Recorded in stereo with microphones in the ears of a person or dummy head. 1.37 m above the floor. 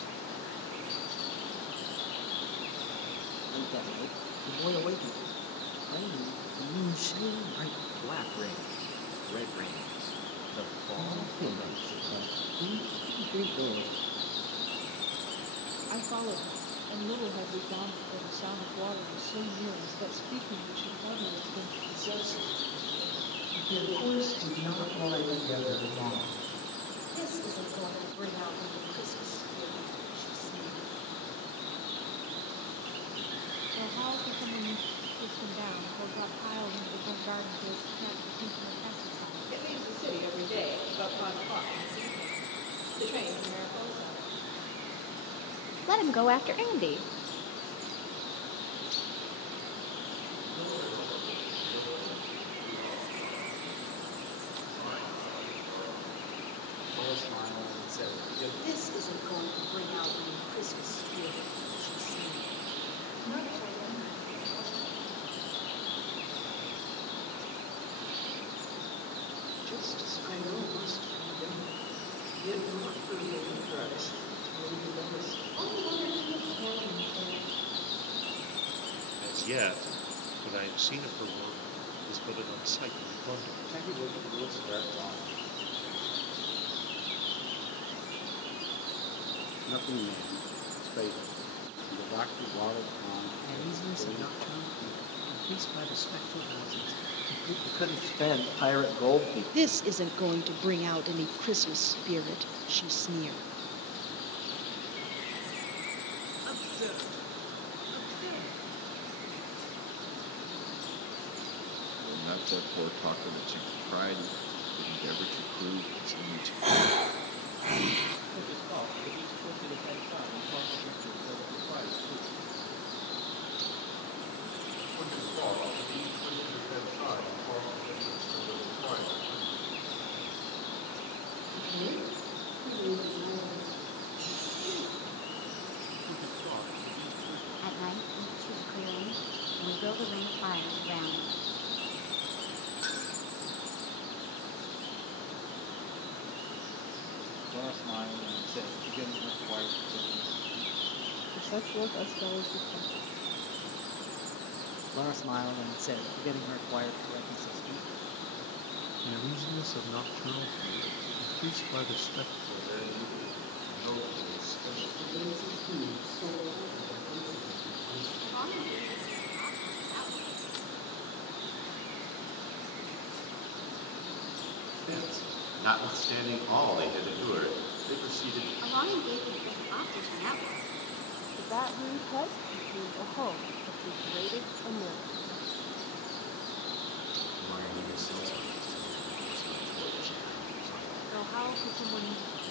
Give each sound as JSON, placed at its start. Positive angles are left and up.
{"t": 3.5, "sound": "a man speaking", "side_deg": 75, "distance_m": 1.6}
{"t": 8.0, "sound": "a man speaking", "side_deg": 25, "distance_m": 1.3}
{"t": 11.0, "sound": "a man speaking", "side_deg": -55, "distance_m": 1.6}
{"t": 15.9, "sound": "a woman speaking", "side_deg": -40, "distance_m": 1.2}
{"t": 21.9, "sound": "a man speaking", "side_deg": -45, "distance_m": 6.0}
{"t": 23.6, "sound": "a woman speaking", "side_deg": 20, "distance_m": 9.0}
{"t": 27.1, "sound": "a woman speaking", "side_deg": 25, "distance_m": 6.5}
{"t": 33.8, "sound": "a woman speaking", "side_deg": -45, "distance_m": 0.9}
{"t": 39.5, "sound": "a woman speaking", "side_deg": -40, "distance_m": 4.0}
{"t": 45.9, "sound": "a woman speaking", "side_deg": 40, "distance_m": 0.6}
{"t": 50.4, "sound": "a man speaking", "side_deg": -65, "distance_m": 7.5}
{"t": 57.0, "sound": "a man speaking", "side_deg": 60, "distance_m": 5.0}
{"t": 58.6, "sound": "a woman speaking", "side_deg": 50, "distance_m": 4.5}
{"t": 63.1, "sound": "a woman speaking", "side_deg": 15, "distance_m": 5.5}
{"t": 69.7, "sound": "a woman speaking", "side_deg": -15, "distance_m": 6.0}
{"t": 75.6, "sound": "a woman speaking", "side_deg": -25, "distance_m": 4.5}
{"t": 79.2, "sound": "a man speaking", "side_deg": -40, "distance_m": 1.1}
{"t": 83.7, "sound": "a man speaking", "side_deg": -5, "distance_m": 3.5}
{"t": 89.7, "sound": "a man speaking", "side_deg": 55, "distance_m": 0.9}
{"t": 93.5, "sound": "a man speaking", "side_deg": 60, "distance_m": 1.7}
{"t": 97.7, "sound": "a man speaking", "side_deg": 30, "distance_m": 2.5}
{"t": 99.5, "sound": "a woman speaking", "side_deg": -35, "distance_m": 0.6}
{"t": 106.5, "sound": "a woman speaking", "side_deg": -60, "distance_m": 1.1}
{"t": 112.0, "sound": "a man speaking", "side_deg": -60, "distance_m": 1.3}
{"t": 116.6, "sound": "a gasp", "side_deg": -35, "distance_m": 1.4}
{"t": 118.3, "sound": "a man speaking", "side_deg": -35, "distance_m": 1.7}
{"t": 125.0, "sound": "a man speaking", "side_deg": 50, "distance_m": 9.0}
{"t": 131.5, "sound": "a woman speaking", "side_deg": -65, "distance_m": 3.5}
{"t": 134.2, "sound": "a zipper", "side_deg": -40, "distance_m": 7.5}
{"t": 136.1, "sound": "a man speaking", "side_deg": -75, "distance_m": 0.7}
{"t": 137.6, "sound": "a woman speaking", "side_deg": 55, "distance_m": 2.0}
{"t": 142.8, "sound": "a clink", "side_deg": 10, "distance_m": 7.5}
{"t": 147.5, "sound": "a man speaking", "side_deg": -5, "distance_m": 1.3}
{"t": 151.3, "sound": "a woman speaking", "side_deg": 35, "distance_m": 0.7}
{"t": 154.9, "sound": "a man speaking", "side_deg": 65, "distance_m": 1.3}
{"t": 159.0, "sound": "a man speaking", "side_deg": 80, "distance_m": 1.1}
{"t": 162.5, "sound": "a man speaking", "side_deg": -75, "distance_m": 6.5}
{"t": 165.0, "sound": "a woman speaking", "side_deg": -30, "distance_m": 3.5}
{"t": 168.2, "sound": "a woman speaking", "side_deg": -85, "distance_m": 4.5}
{"t": 174.9, "sound": "a man speaking", "side_deg": -85, "distance_m": 4.0}
{"t": 178.6, "sound": "a woman speaking", "side_deg": -70, "distance_m": 3.0}
{"t": 181.4, "sound": "a woman speaking", "side_deg": 15, "distance_m": 0.6}
{"t": 187.4, "sound": "a man speaking", "side_deg": -85, "distance_m": 10.0}
{"t": 191.1, "sound": "a woman speaking", "side_deg": 70, "distance_m": 0.7}